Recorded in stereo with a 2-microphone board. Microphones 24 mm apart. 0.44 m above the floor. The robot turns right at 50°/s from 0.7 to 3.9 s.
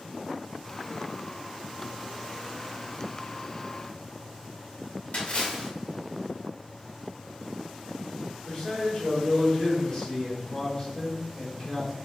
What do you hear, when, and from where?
5.1 s a splash: 65° left (ahead or behind), 1.0 m
8.4 s a man speaking: 40° left (ahead or behind), 1.4 m